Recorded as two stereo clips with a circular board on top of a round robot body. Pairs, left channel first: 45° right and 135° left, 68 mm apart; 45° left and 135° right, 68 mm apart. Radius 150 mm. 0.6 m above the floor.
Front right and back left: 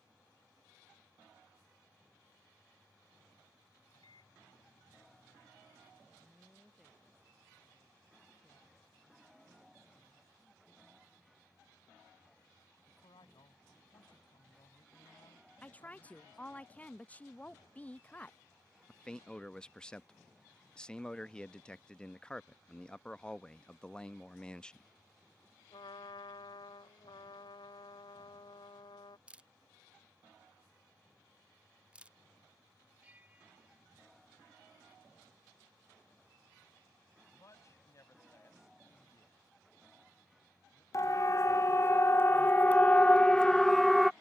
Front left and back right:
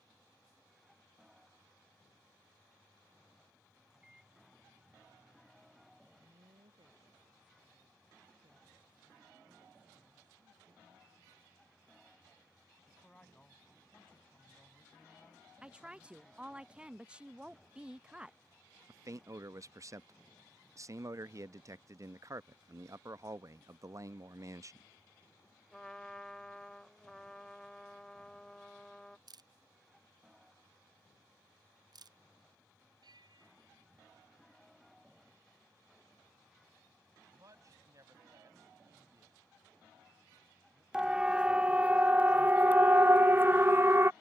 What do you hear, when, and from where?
3.9 s a microwave: 55° right
6.2 s a woman speaking: 130° right
12.9 s a man speaking: 35° right
15.6 s a woman speaking: 80° right
18.9 s a man speaking: 120° right
25.7 s a trumpet: 40° right
29.3 s a camera shutter: 150° right
33.0 s a bell: 155° right
37.3 s a man speaking: 90° right
40.9 s a siren: 60° right; by 44.1 s 135° right